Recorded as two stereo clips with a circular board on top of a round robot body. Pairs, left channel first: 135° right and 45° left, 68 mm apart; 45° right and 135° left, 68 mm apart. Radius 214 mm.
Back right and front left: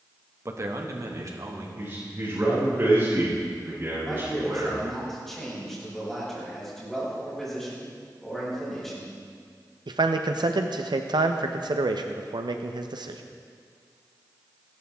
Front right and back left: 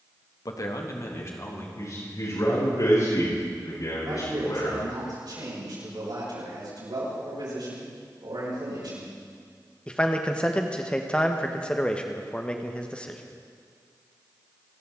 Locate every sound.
0.5 s a man speaking: 5° right, 1.5 m; by 1.7 s 5° left, 3.5 m
1.8 s a man speaking: 20° right, 8.5 m
4.0 s a man speaking: 140° left, 8 m
9.9 s a man speaking: 30° left, 1.1 m